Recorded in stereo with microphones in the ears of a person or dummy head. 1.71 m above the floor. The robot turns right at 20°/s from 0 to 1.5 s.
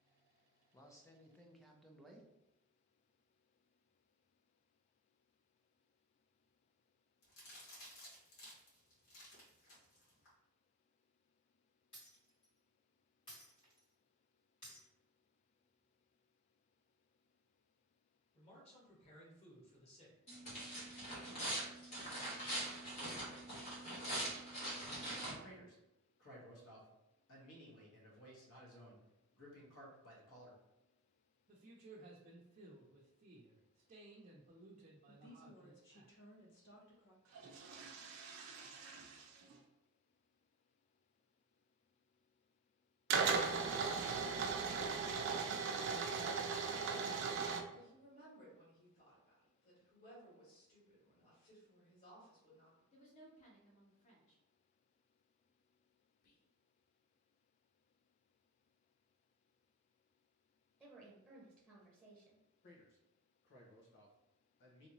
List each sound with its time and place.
0.7 s a man speaking: 15° left (ahead or behind), 0.5 m; by 2.3 s centre (ahead or behind), 0.5 m
7.2 s a crack: 70° left (ahead or behind), 1.9 m
11.9 s breaking glass: 25° left (ahead or behind), 1.8 m
18.4 s a man speaking: 35° left (ahead or behind), 1.1 m
20.3 s tearing paper: 30° left (ahead or behind), 1.3 m
25.4 s a man speaking: 80° left, 1.5 m
31.5 s a man speaking: 50° right (ahead or behind), 0.7 m
35.1 s a woman speaking: 55° left (ahead or behind), 1.1 m
37.2 s a toilet flushing: 80° right, 0.7 m
43.1 s a drill: 65° right (ahead or behind), 0.6 m
47.7 s a woman speaking: 50° left (ahead or behind), 1.9 m
52.9 s a woman speaking: 40° left (ahead or behind), 1.1 m
56.2 s whispering: 50° left (ahead or behind), 0.5 m
60.8 s a woman speaking: 5° left (ahead or behind), 0.8 m
62.6 s a man speaking: 60° left (ahead or behind), 1.0 m